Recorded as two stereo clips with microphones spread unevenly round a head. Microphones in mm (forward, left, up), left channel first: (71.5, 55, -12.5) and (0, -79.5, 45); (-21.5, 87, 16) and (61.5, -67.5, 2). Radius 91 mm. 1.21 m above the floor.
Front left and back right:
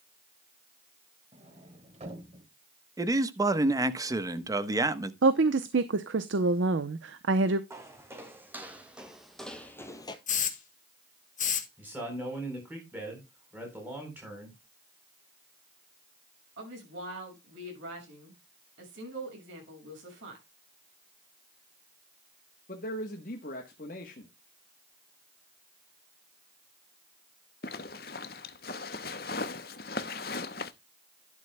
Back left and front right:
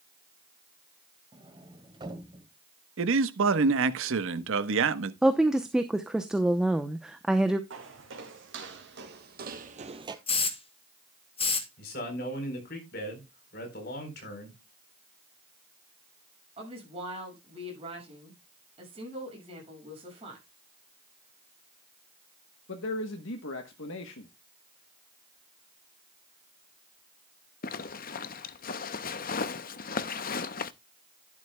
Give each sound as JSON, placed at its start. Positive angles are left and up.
{"t": 1.3, "sound": "a sliding door", "azimuth_deg": -130, "distance_m": 1.5}
{"t": 3.0, "sound": "a man speaking", "azimuth_deg": -50, "distance_m": 1.1}
{"t": 5.2, "sound": "a woman speaking", "azimuth_deg": -145, "distance_m": 0.7}
{"t": 7.7, "sound": "footsteps", "azimuth_deg": -55, "distance_m": 3.5}
{"t": 10.3, "sound": "a hiss", "azimuth_deg": 60, "distance_m": 1.5}
{"t": 11.8, "sound": "a man speaking", "azimuth_deg": 160, "distance_m": 4.0}
{"t": 16.6, "sound": "a woman speaking", "azimuth_deg": -125, "distance_m": 6.5}
{"t": 22.7, "sound": "a man speaking", "azimuth_deg": 105, "distance_m": 1.1}
{"t": 27.6, "sound": "a zipper", "azimuth_deg": 110, "distance_m": 0.7}